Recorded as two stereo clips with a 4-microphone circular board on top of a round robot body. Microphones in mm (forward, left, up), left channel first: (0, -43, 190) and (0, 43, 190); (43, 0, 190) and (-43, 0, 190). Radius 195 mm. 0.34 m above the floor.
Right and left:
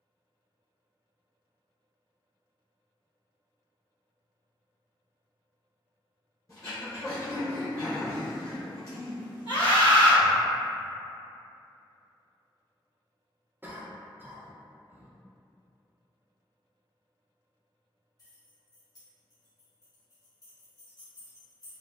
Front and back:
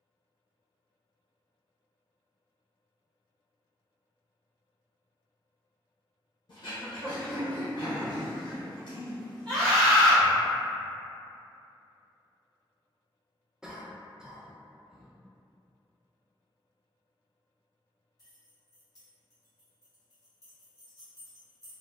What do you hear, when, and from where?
6.5 s throat clearing: 40° right, 1.2 m
9.5 s a scream: 80° right, 1.8 m
13.6 s a cough: 110° left, 0.9 m
18.2 s keys jangling: 50° right, 1.4 m